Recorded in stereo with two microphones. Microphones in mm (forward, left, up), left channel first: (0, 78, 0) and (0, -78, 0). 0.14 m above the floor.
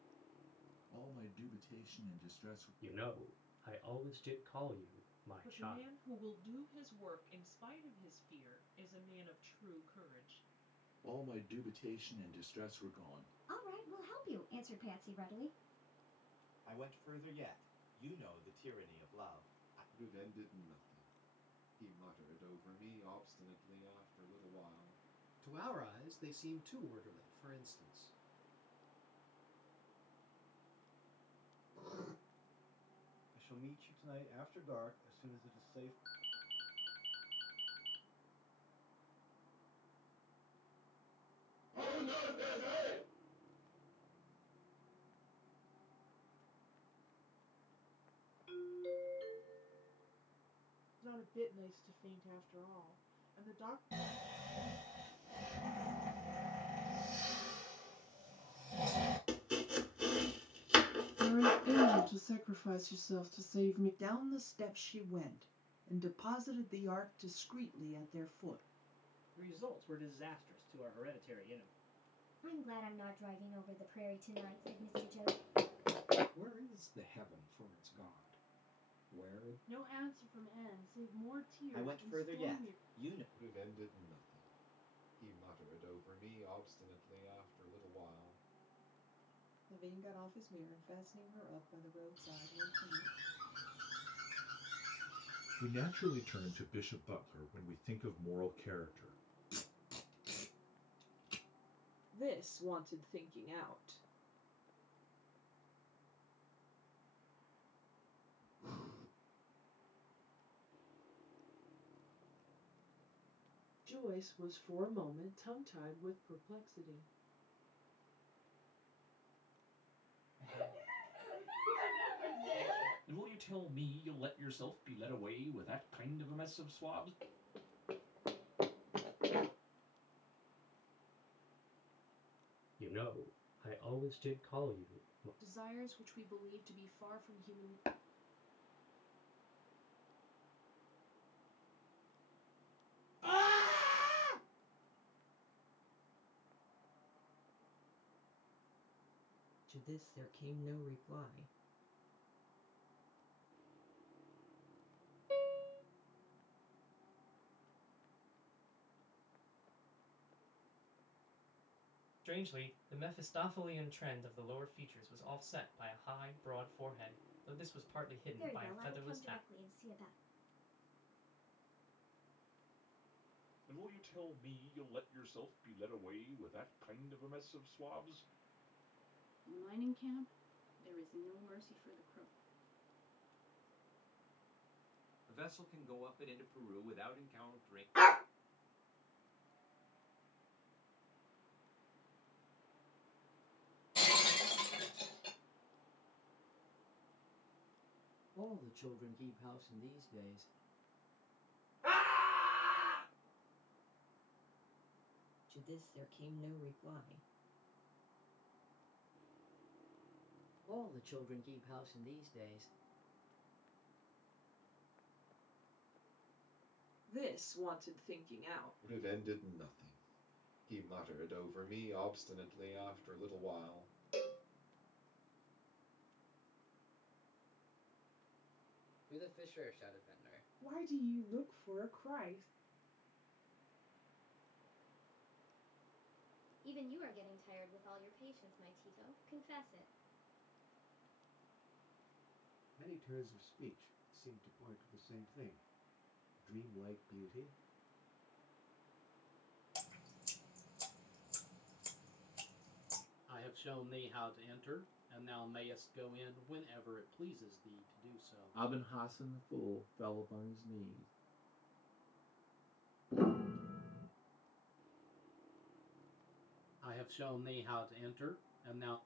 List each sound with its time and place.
0.9 s a man speaking: 20° left (ahead or behind), 1.1 m
2.8 s a man speaking: 15° right (ahead or behind), 1.3 m
5.4 s a woman speaking: 45° right (ahead or behind), 2 m
11.0 s a man speaking: 30° right (ahead or behind), 2 m
13.5 s a woman speaking: 20° left (ahead or behind), 1.4 m
16.6 s a man speaking: 40° right (ahead or behind), 2 m
19.9 s a man speaking: 15° right (ahead or behind), 1.3 m
25.4 s a man speaking: 10° right (ahead or behind), 1.2 m
31.8 s writing: 30° right (ahead or behind), 1.4 m
33.3 s a man speaking: 45° right (ahead or behind), 2 m
36.0 s a ringtone: 5° left (ahead or behind), 0.8 m
41.7 s a shout: 30° right (ahead or behind), 2 m
48.5 s a doorbell: 35° right (ahead or behind), 3 m
51.0 s a woman speaking: 35° right (ahead or behind), 1.3 m
53.9 s snoring: 50° right (ahead or behind), 2 m
59.3 s chopping: 5° right (ahead or behind), 0.7 m
61.2 s a woman speaking: 15° left (ahead or behind), 1.4 m
64.0 s a woman speaking: 20° right (ahead or behind), 1.1 m
69.4 s a man speaking: 10° right (ahead or behind), 1.6 m
72.4 s a woman speaking: 50° right (ahead or behind), 2.5 m
74.4 s running footsteps: 60° right (ahead or behind), 0.8 m; by 76.2 s 5° left (ahead or behind), 1.3 m
76.3 s a man speaking: 50° right (ahead or behind), 2 m
79.7 s a woman speaking: 30° right (ahead or behind), 1.4 m
81.7 s a man speaking: 35° right (ahead or behind), 1.6 m
83.3 s a man speaking: 30° right (ahead or behind), 1.9 m
89.7 s a woman speaking: 40° right (ahead or behind), 1.8 m
92.2 s a bird: 45° right (ahead or behind), 2.5 m
95.6 s a man speaking: 20° left (ahead or behind), 1.2 m
99.5 s tape being pulled: 30° left (ahead or behind), 1.2 m
102.1 s a woman speaking: 45° right (ahead or behind), 1.7 m
108.4 s breathing: 15° right (ahead or behind), 1.4 m
113.9 s a woman speaking: 20° right (ahead or behind), 1.6 m
120.4 s a giggle: 50° right (ahead or behind), 1.3 m
123.1 s a man speaking: 45° right (ahead or behind), 2.5 m
127.2 s running footsteps: 15° left (ahead or behind), 0.8 m; by 129.5 s 65° right (ahead or behind), 0.9 m
132.8 s a man speaking: 15° left (ahead or behind), 1.2 m
135.4 s a woman speaking: 15° right (ahead or behind), 1.3 m
137.9 s tapping: 55° left (ahead or behind), 0.6 m
143.2 s a scream: 45° right (ahead or behind), 2.5 m
149.7 s a woman speaking: 25° left (ahead or behind), 1.2 m
155.3 s a piano: 45° right (ahead or behind), 1.0 m
162.2 s a man speaking: 45° right (ahead or behind), 2.5 m
168.4 s a woman speaking: 20° left (ahead or behind), 1.4 m
173.7 s a man speaking: 35° right (ahead or behind), 2 m
179.4 s a woman speaking: 5° right (ahead or behind), 1.5 m
185.3 s a man speaking: 5° right (ahead or behind), 1.0 m
187.9 s a dog barking: 5° left (ahead or behind), 0.7 m
193.9 s breaking glass: 35° left (ahead or behind), 0.6 m
198.3 s a man speaking: 20° left (ahead or behind), 1.1 m
201.8 s a scream: 10° right (ahead or behind), 1.3 m
205.5 s a woman speaking: 45° right (ahead or behind), 2.0 m
210.7 s a man speaking: 10° right (ahead or behind), 1.2 m
217.1 s a woman speaking: 20° right (ahead or behind), 1.6 m
218.8 s a man speaking: 30° right (ahead or behind), 1.8 m
224.1 s a cowbell: 35° right (ahead or behind), 1.1 m
229.1 s a man speaking: 5° left (ahead or behind), 1.1 m
230.6 s a woman speaking: 25° right (ahead or behind), 1.4 m
236.6 s a woman speaking: 45° right (ahead or behind), 2.5 m
242.8 s a man speaking: 20° left (ahead or behind), 1.4 m
249.8 s dripping: 35° right (ahead or behind), 0.9 m
253.3 s a man speaking: 15° right (ahead or behind), 1.9 m
258.5 s a man speaking: 20° left (ahead or behind), 1.4 m
263.1 s a piano: 5° left (ahead or behind), 1.0 m
266.8 s a man speaking: 20° right (ahead or behind), 1.3 m